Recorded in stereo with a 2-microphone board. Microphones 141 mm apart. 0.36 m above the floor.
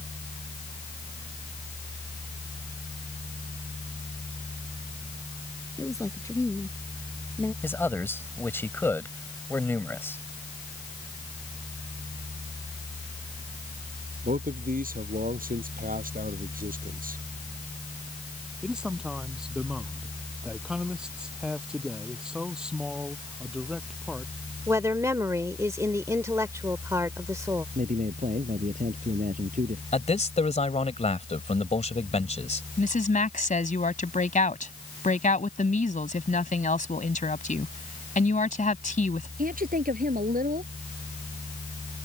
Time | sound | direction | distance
5.8 | a woman speaking | 25° left (ahead or behind) | ?
7.6 | a man speaking | 15° left (ahead or behind) | ?
14.2 | a man speaking | 80° right | ?
18.6 | a man speaking | 5° right (ahead or behind) | ?
24.7 | a woman speaking | 20° right (ahead or behind) | ?
27.8 | a man speaking | 65° right (ahead or behind) | ?
29.9 | a man speaking | 50° left (ahead or behind) | ?
32.8 | a woman speaking | 65° left (ahead or behind) | ?
39.4 | a woman speaking | 80° right | ?